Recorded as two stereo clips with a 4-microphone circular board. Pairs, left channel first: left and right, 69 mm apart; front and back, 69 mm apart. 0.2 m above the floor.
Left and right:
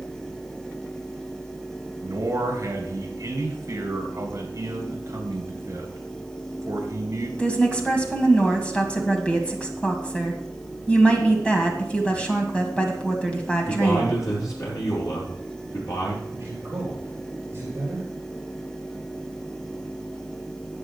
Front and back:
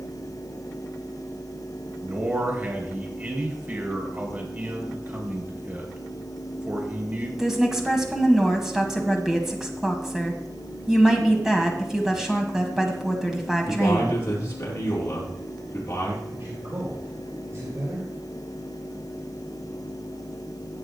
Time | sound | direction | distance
2.0 | a man speaking | 125° right | 3 m
7.4 | a woman speaking | 110° left | 1.6 m
13.7 | a man speaking | 55° left | 5 m
16.3 | a man speaking | 140° right | 4 m